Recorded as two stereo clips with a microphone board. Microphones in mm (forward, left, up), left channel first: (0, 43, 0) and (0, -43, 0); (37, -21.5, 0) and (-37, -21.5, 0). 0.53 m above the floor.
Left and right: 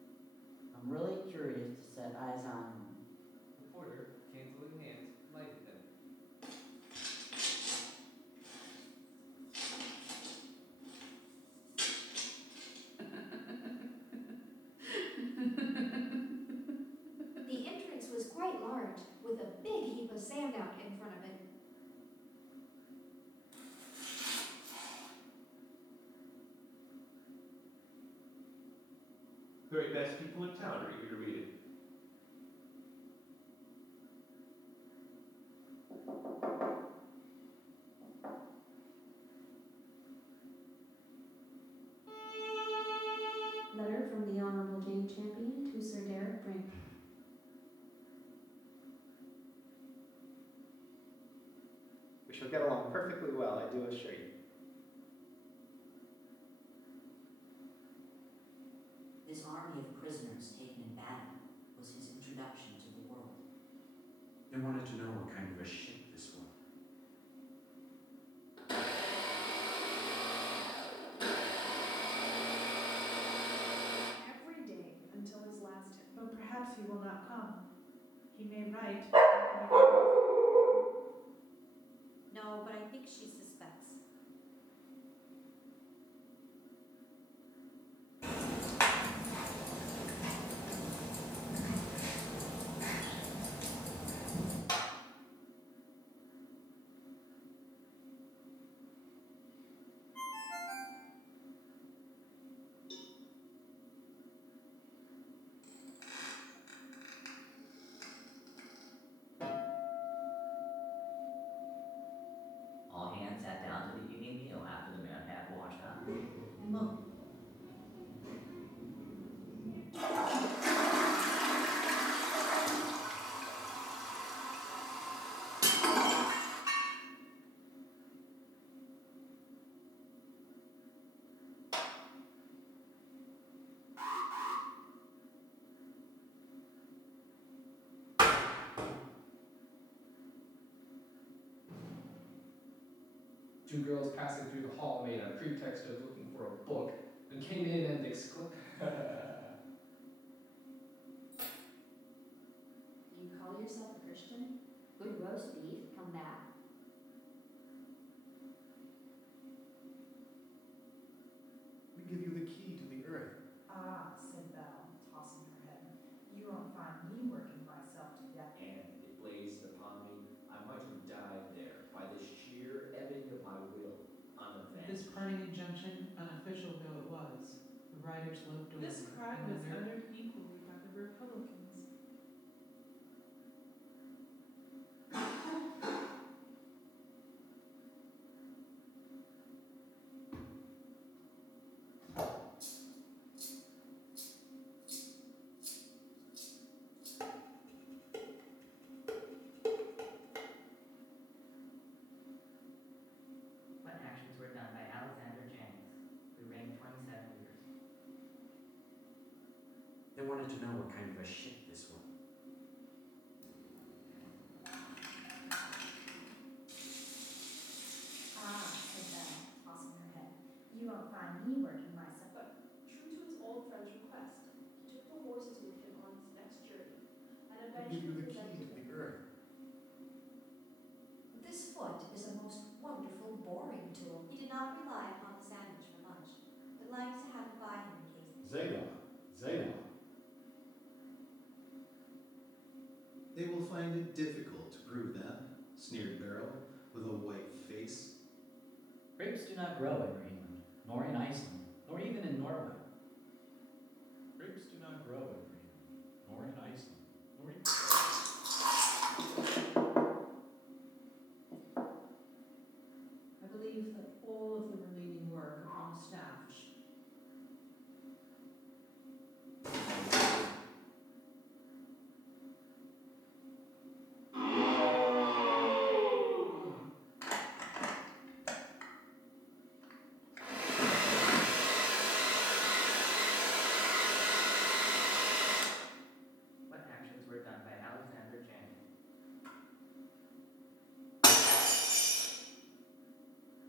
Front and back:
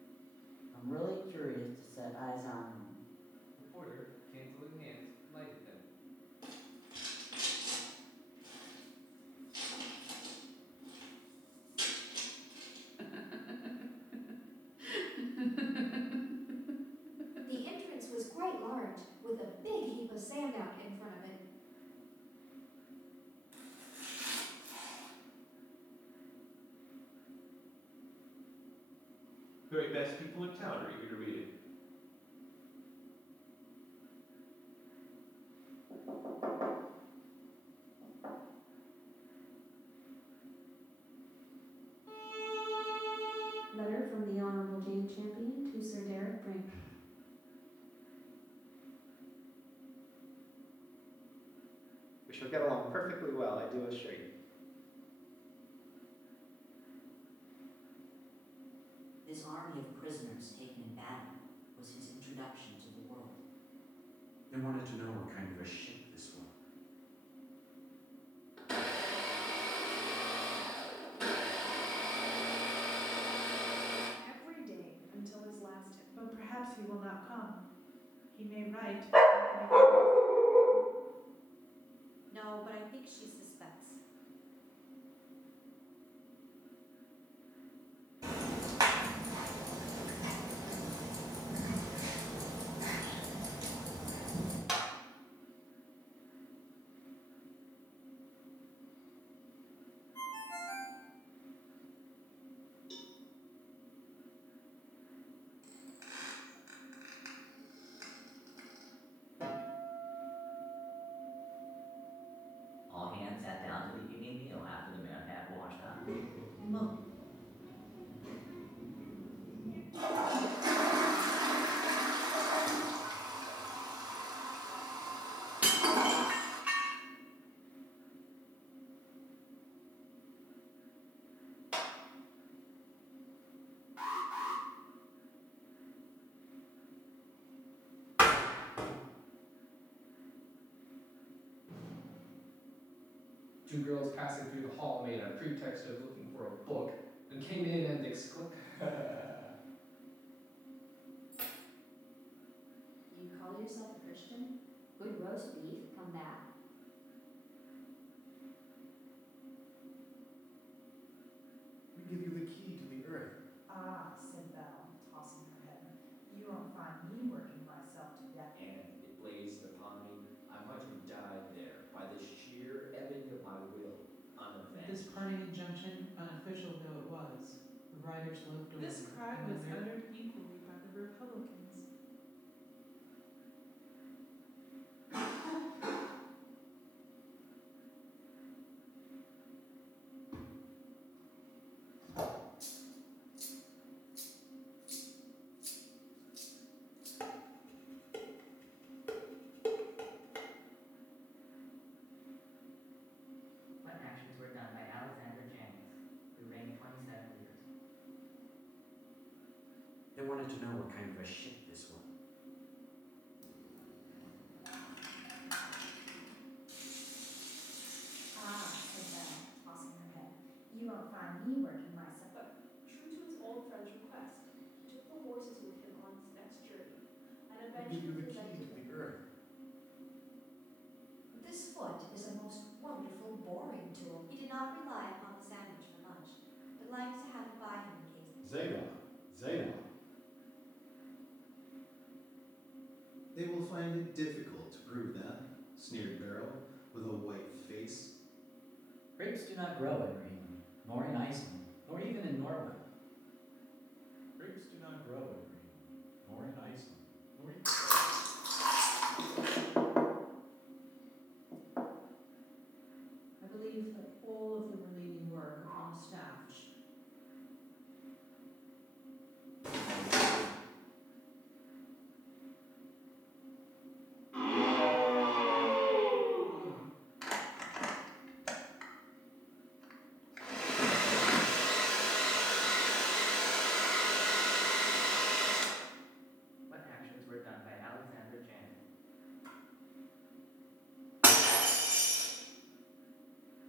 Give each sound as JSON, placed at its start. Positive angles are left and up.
{"t": 0.7, "sound": "a man speaking", "azimuth_deg": -10, "distance_m": 0.8}
{"t": 3.6, "sound": "a man speaking", "azimuth_deg": -55, "distance_m": 0.9}
{"t": 6.4, "sound": "a rattle", "azimuth_deg": 170, "distance_m": 1.5}
{"t": 13.0, "sound": "laughter", "azimuth_deg": -125, "distance_m": 0.8}
{"t": 17.5, "sound": "a woman speaking", "azimuth_deg": 165, "distance_m": 1.1}
{"t": 23.5, "sound": "chopping", "azimuth_deg": -120, "distance_m": 0.8}
{"t": 29.7, "sound": "a man speaking", "azimuth_deg": -85, "distance_m": 1.5}
{"t": 35.9, "sound": "knocking", "azimuth_deg": -170, "distance_m": 1.3}
{"t": 42.1, "sound": "a violin", "azimuth_deg": 50, "distance_m": 0.5}
{"t": 43.7, "sound": "a woman speaking", "azimuth_deg": 125, "distance_m": 1.5}
{"t": 46.7, "sound": "breathing", "azimuth_deg": -120, "distance_m": 1.6}
{"t": 52.3, "sound": "a man speaking", "azimuth_deg": 70, "distance_m": 0.7}
{"t": 59.2, "sound": "a man speaking", "azimuth_deg": -135, "distance_m": 1.9}
{"t": 64.5, "sound": "a man speaking", "azimuth_deg": 170, "distance_m": 1.5}
{"t": 68.6, "sound": "a blender", "azimuth_deg": 75, "distance_m": 0.8}
{"t": 74.2, "sound": "a woman speaking", "azimuth_deg": 130, "distance_m": 0.8}
{"t": 76.1, "sound": "a woman speaking", "azimuth_deg": 100, "distance_m": 1.1}
{"t": 79.1, "sound": "a dog barking", "azimuth_deg": -90, "distance_m": 0.7}
{"t": 82.3, "sound": "a woman speaking", "azimuth_deg": 140, "distance_m": 0.6}
{"t": 88.2, "sound": "ticking", "azimuth_deg": 150, "distance_m": 0.9}
{"t": 94.7, "sound": "a clap", "azimuth_deg": 95, "distance_m": 1.3}
{"t": 100.2, "sound": "a ringtone", "azimuth_deg": 15, "distance_m": 0.8}
{"t": 102.9, "sound": "a cowbell", "azimuth_deg": 80, "distance_m": 0.8}
{"t": 105.6, "sound": "a squeak", "azimuth_deg": 135, "distance_m": 0.9}
{"t": 109.4, "sound": "a guitar", "azimuth_deg": 150, "distance_m": 1.4}
{"t": 112.9, "sound": "a man speaking", "azimuth_deg": 25, "distance_m": 1.2}
{"t": 115.9, "sound": "a child speaking", "azimuth_deg": -110, "distance_m": 0.6}
{"t": 119.9, "sound": "a toilet flushing", "azimuth_deg": 180, "distance_m": 0.5}
{"t": 125.6, "sound": "dishes clattering", "azimuth_deg": -115, "distance_m": 0.7}
{"t": 131.7, "sound": "a clap", "azimuth_deg": -110, "distance_m": 1.5}
{"t": 134.0, "sound": "an alarm", "azimuth_deg": -120, "distance_m": 0.9}
{"t": 138.2, "sound": "a door slam", "azimuth_deg": -115, "distance_m": 1.7}
{"t": 141.7, "sound": "an explosion", "azimuth_deg": -105, "distance_m": 1.5}
{"t": 143.7, "sound": "a man speaking", "azimuth_deg": 120, "distance_m": 1.8}
{"t": 148.5, "sound": "laughter", "azimuth_deg": -145, "distance_m": 1.6}
{"t": 151.3, "sound": "keys jangling", "azimuth_deg": -70, "distance_m": 0.7}
{"t": 153.1, "sound": "a woman speaking", "azimuth_deg": -135, "distance_m": 1.0}
{"t": 155.0, "sound": "a woman speaking", "azimuth_deg": -155, "distance_m": 0.8}
{"t": 161.9, "sound": "a man speaking", "azimuth_deg": 15, "distance_m": 0.8}
{"t": 163.7, "sound": "a woman speaking", "azimuth_deg": -160, "distance_m": 2.0}
{"t": 168.6, "sound": "a man speaking", "azimuth_deg": -135, "distance_m": 1.4}
{"t": 174.7, "sound": "a woman speaking", "azimuth_deg": 150, "distance_m": 1.3}
{"t": 178.8, "sound": "a woman speaking", "azimuth_deg": 90, "distance_m": 1.1}
{"t": 185.1, "sound": "a cough", "azimuth_deg": 115, "distance_m": 1.6}
{"t": 190.3, "sound": "a thud", "azimuth_deg": 155, "distance_m": 1.4}
{"t": 192.6, "sound": "a dropped coin", "azimuth_deg": -85, "distance_m": 1.3}
{"t": 197.2, "sound": "dishes clattering", "azimuth_deg": -55, "distance_m": 0.7}
{"t": 203.8, "sound": "a man speaking", "azimuth_deg": 160, "distance_m": 1.9}
{"t": 210.2, "sound": "a man speaking", "azimuth_deg": 45, "distance_m": 0.9}
{"t": 213.4, "sound": "a dropped coin", "azimuth_deg": 25, "distance_m": 0.7}
{"t": 216.7, "sound": "a running tap", "azimuth_deg": 135, "distance_m": 1.4}
{"t": 218.3, "sound": "a woman speaking", "azimuth_deg": -145, "distance_m": 1.9}
{"t": 222.3, "sound": "a woman speaking", "azimuth_deg": -130, "distance_m": 1.6}
{"t": 227.8, "sound": "a man speaking", "azimuth_deg": 35, "distance_m": 0.8}
{"t": 231.3, "sound": "a woman speaking", "azimuth_deg": 180, "distance_m": 1.9}
{"t": 234.3, "sound": "a woman speaking", "azimuth_deg": -125, "distance_m": 1.5}
{"t": 238.4, "sound": "a man speaking", "azimuth_deg": 70, "distance_m": 1.4}
{"t": 243.3, "sound": "a man speaking", "azimuth_deg": 5, "distance_m": 1.3}
{"t": 249.2, "sound": "a man speaking", "azimuth_deg": -160, "distance_m": 1.0}
{"t": 254.4, "sound": "a man speaking", "azimuth_deg": -170, "distance_m": 0.9}
{"t": 257.6, "sound": "chewing", "azimuth_deg": -75, "distance_m": 0.8}
{"t": 259.2, "sound": "knocking", "azimuth_deg": 75, "distance_m": 0.5}
{"t": 263.4, "sound": "a woman speaking", "azimuth_deg": 150, "distance_m": 1.3}
{"t": 265.6, "sound": "a whoosh", "azimuth_deg": -145, "distance_m": 0.7}
{"t": 269.6, "sound": "a crack", "azimuth_deg": 115, "distance_m": 1.3}
{"t": 274.3, "sound": "a scream", "azimuth_deg": -80, "distance_m": 1.7}
{"t": 277.2, "sound": "crumpling", "azimuth_deg": 75, "distance_m": 0.6}
{"t": 280.4, "sound": "a hair dryer", "azimuth_deg": -60, "distance_m": 0.5}
{"t": 286.7, "sound": "a man speaking", "azimuth_deg": 120, "distance_m": 1.1}
{"t": 289.4, "sound": "a splash", "azimuth_deg": 160, "distance_m": 1.4}
{"t": 291.2, "sound": "breaking glass", "azimuth_deg": 120, "distance_m": 1.0}